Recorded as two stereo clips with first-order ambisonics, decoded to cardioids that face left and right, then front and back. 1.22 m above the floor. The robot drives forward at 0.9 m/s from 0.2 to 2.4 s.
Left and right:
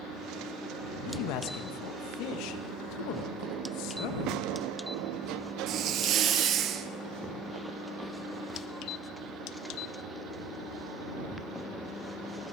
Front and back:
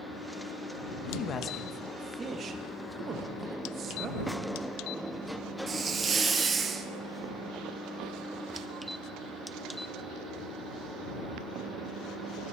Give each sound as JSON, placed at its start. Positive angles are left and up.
{"t": 1.1, "sound": "a man speaking", "azimuth_deg": 55, "distance_m": 1.2}
{"t": 5.7, "sound": "a hiss", "azimuth_deg": -120, "distance_m": 0.8}